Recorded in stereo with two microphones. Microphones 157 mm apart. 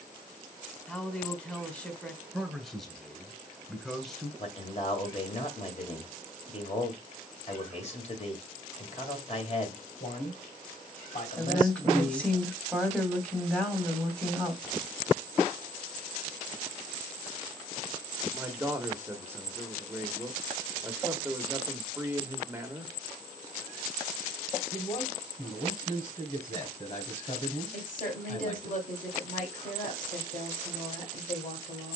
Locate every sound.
0.9 s a man speaking: 10° left (ahead or behind), 1.3 m
2.3 s a man speaking: centre (ahead or behind), 1.2 m
4.4 s a man speaking: 45° left (ahead or behind), 1.7 m
10.0 s a man speaking: 60° left (ahead or behind), 2 m
11.4 s a woman speaking: 10° left (ahead or behind), 1.9 m
18.3 s a man speaking: 15° right (ahead or behind), 0.9 m
24.7 s a man speaking: 40° left (ahead or behind), 1.7 m
27.7 s a woman speaking: 55° left (ahead or behind), 2.5 m